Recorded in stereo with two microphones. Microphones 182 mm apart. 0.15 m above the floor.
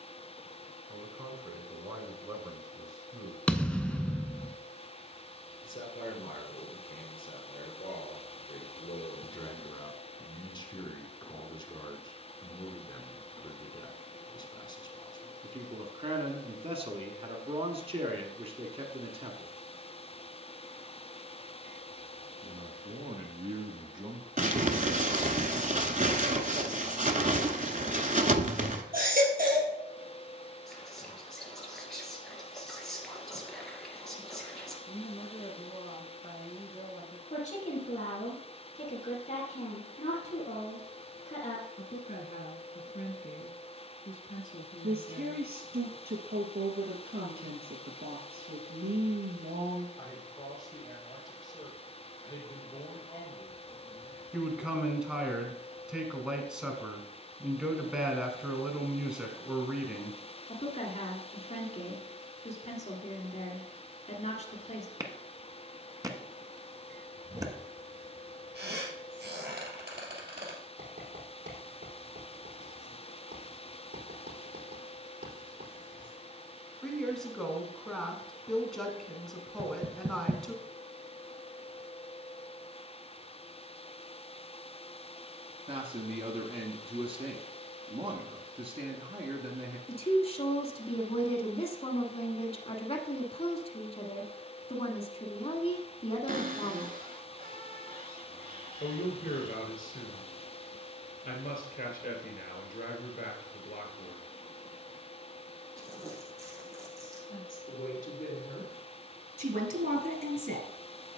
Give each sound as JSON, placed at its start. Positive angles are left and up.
{"t": 0.9, "sound": "a man speaking", "side_deg": -20, "distance_m": 1.7}
{"t": 3.5, "sound": "a thud", "side_deg": 5, "distance_m": 0.7}
{"t": 5.6, "sound": "a man speaking", "side_deg": 55, "distance_m": 3.0}
{"t": 9.2, "sound": "a man speaking", "side_deg": 25, "distance_m": 1.4}
{"t": 15.4, "sound": "a man speaking", "side_deg": -30, "distance_m": 1.2}
{"t": 22.4, "sound": "a man speaking", "side_deg": -30, "distance_m": 1.2}
{"t": 24.4, "sound": "crumpling", "side_deg": -45, "distance_m": 0.8}
{"t": 28.9, "sound": "a baby crying", "side_deg": -55, "distance_m": 3.5}
{"t": 30.7, "sound": "whispering", "side_deg": 5, "distance_m": 2.5}
{"t": 34.9, "sound": "a woman speaking", "side_deg": 20, "distance_m": 5.0}
{"t": 37.3, "sound": "a woman speaking", "side_deg": 40, "distance_m": 3.5}
{"t": 41.8, "sound": "a woman speaking", "side_deg": 45, "distance_m": 1.7}
{"t": 44.8, "sound": "a woman speaking", "side_deg": -60, "distance_m": 4.0}
{"t": 50.0, "sound": "a man speaking", "side_deg": 20, "distance_m": 3.5}
{"t": 54.3, "sound": "a man speaking", "side_deg": -5, "distance_m": 1.5}
{"t": 60.5, "sound": "a woman speaking", "side_deg": 40, "distance_m": 2.0}
{"t": 65.0, "sound": "a clap", "side_deg": -20, "distance_m": 1.0}
{"t": 68.5, "sound": "a squeak", "side_deg": -70, "distance_m": 2.5}
{"t": 70.8, "sound": "writing", "side_deg": -75, "distance_m": 4.5}
{"t": 76.8, "sound": "a woman speaking", "side_deg": 0, "distance_m": 1.4}
{"t": 79.6, "sound": "knocking", "side_deg": -30, "distance_m": 1.0}
{"t": 85.7, "sound": "a man speaking", "side_deg": -30, "distance_m": 1.1}
{"t": 89.9, "sound": "a woman speaking", "side_deg": 35, "distance_m": 1.3}
{"t": 96.3, "sound": "a cupboard door", "side_deg": -50, "distance_m": 1.0}
{"t": 98.8, "sound": "a man speaking", "side_deg": 55, "distance_m": 2.5}
{"t": 105.8, "sound": "crumpling", "side_deg": -20, "distance_m": 4.0}
{"t": 107.3, "sound": "a woman speaking", "side_deg": 50, "distance_m": 4.0}
{"t": 109.4, "sound": "a woman speaking", "side_deg": -50, "distance_m": 2.5}